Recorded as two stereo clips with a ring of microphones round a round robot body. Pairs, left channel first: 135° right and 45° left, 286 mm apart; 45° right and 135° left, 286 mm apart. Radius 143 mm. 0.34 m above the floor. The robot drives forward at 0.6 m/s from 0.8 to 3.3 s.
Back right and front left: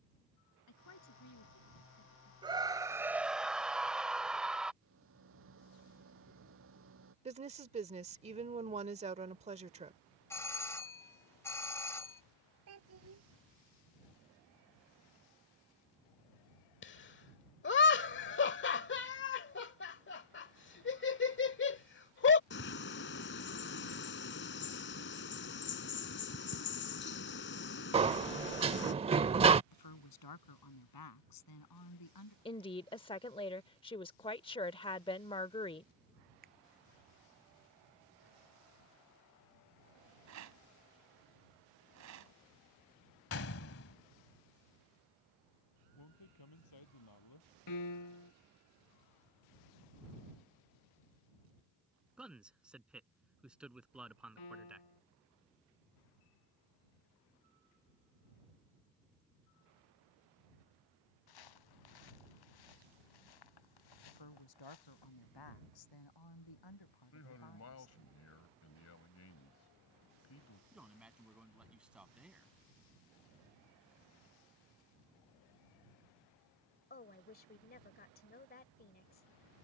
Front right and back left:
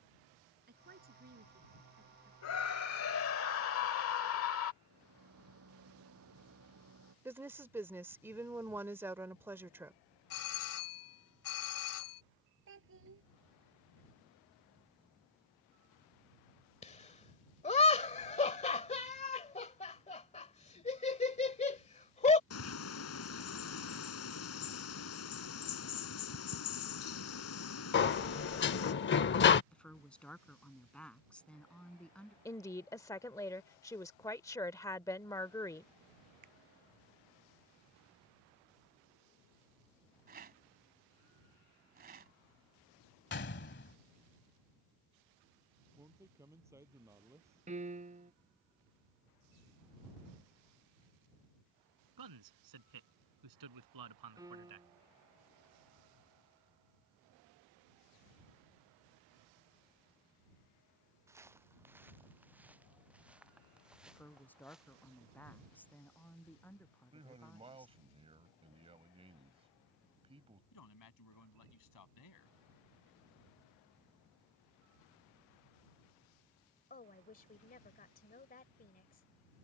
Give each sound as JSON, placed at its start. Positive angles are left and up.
{"t": 0.7, "sound": "a woman speaking", "azimuth_deg": -165}
{"t": 2.4, "sound": "a scream", "azimuth_deg": -25}
{"t": 4.8, "sound": "a rattle", "azimuth_deg": 90}
{"t": 7.2, "sound": "a woman speaking", "azimuth_deg": 65}
{"t": 10.3, "sound": "a doorbell", "azimuth_deg": -55}
{"t": 12.7, "sound": "a child speaking", "azimuth_deg": 85}
{"t": 16.8, "sound": "laughter", "azimuth_deg": -105}
{"t": 22.5, "sound": "a bird", "azimuth_deg": -85}
{"t": 27.9, "sound": "a sliding door", "azimuth_deg": -15}
{"t": 29.7, "sound": "a woman speaking", "azimuth_deg": -130}
{"t": 32.5, "sound": "a woman speaking", "azimuth_deg": -100}
{"t": 36.4, "sound": "a finger snap", "azimuth_deg": 105}
{"t": 40.3, "sound": "a rattle", "azimuth_deg": 75}
{"t": 43.3, "sound": "a gunshot", "azimuth_deg": -95}
{"t": 46.0, "sound": "a man speaking", "azimuth_deg": -145}
{"t": 47.7, "sound": "a piano", "azimuth_deg": -160}
{"t": 52.2, "sound": "a man speaking", "azimuth_deg": 130}
{"t": 54.4, "sound": "a piano", "azimuth_deg": -145}
{"t": 61.3, "sound": "footsteps", "azimuth_deg": -145}
{"t": 64.1, "sound": "a woman speaking", "azimuth_deg": -130}
{"t": 67.1, "sound": "a man speaking", "azimuth_deg": -160}
{"t": 70.7, "sound": "a man speaking", "azimuth_deg": -40}
{"t": 76.9, "sound": "a woman speaking", "azimuth_deg": -95}